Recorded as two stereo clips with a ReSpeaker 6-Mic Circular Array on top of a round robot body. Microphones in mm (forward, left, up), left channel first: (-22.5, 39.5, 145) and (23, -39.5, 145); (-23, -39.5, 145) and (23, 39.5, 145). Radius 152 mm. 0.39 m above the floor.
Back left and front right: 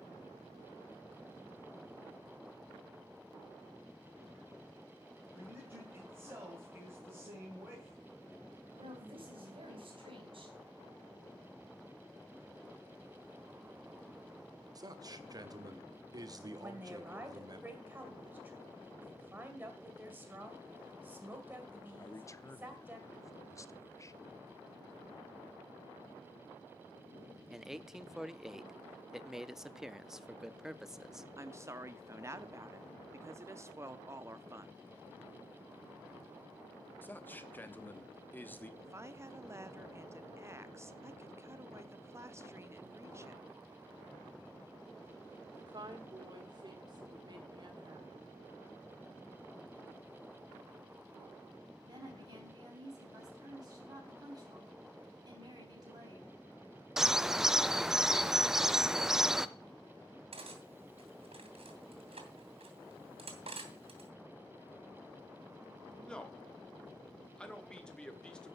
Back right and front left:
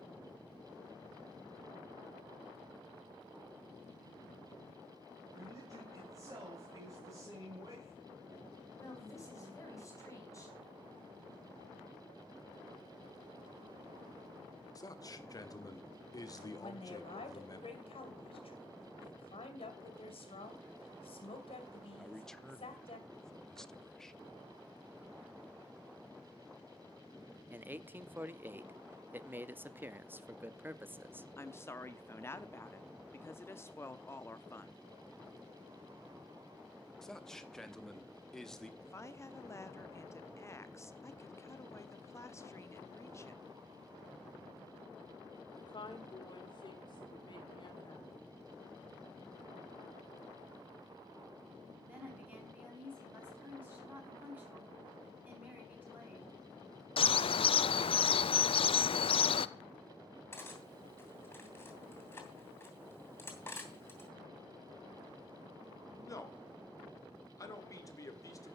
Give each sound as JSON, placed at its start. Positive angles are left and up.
{"t": 5.3, "sound": "a man speaking", "azimuth_deg": 10, "distance_m": 3.0}
{"t": 8.7, "sound": "a woman speaking", "azimuth_deg": -65, "distance_m": 2.5}
{"t": 14.8, "sound": "a man speaking", "azimuth_deg": -90, "distance_m": 1.3}
{"t": 16.6, "sound": "a woman speaking", "azimuth_deg": -135, "distance_m": 3.0}
{"t": 22.0, "sound": "a man speaking", "azimuth_deg": 155, "distance_m": 0.9}
{"t": 27.5, "sound": "a man speaking", "azimuth_deg": 20, "distance_m": 0.9}
{"t": 31.4, "sound": "a woman speaking", "azimuth_deg": -85, "distance_m": 0.8}
{"t": 37.0, "sound": "a man speaking", "azimuth_deg": 160, "distance_m": 1.5}
{"t": 38.8, "sound": "a woman speaking", "azimuth_deg": -90, "distance_m": 1.0}
{"t": 45.6, "sound": "a woman speaking", "azimuth_deg": -95, "distance_m": 1.9}
{"t": 51.8, "sound": "a woman speaking", "azimuth_deg": -10, "distance_m": 6.0}
{"t": 57.0, "sound": "a bird", "azimuth_deg": -145, "distance_m": 0.5}
{"t": 60.3, "sound": "cutlery clinking", "azimuth_deg": -55, "distance_m": 3.0}
{"t": 65.9, "sound": "a man speaking", "azimuth_deg": -160, "distance_m": 2.0}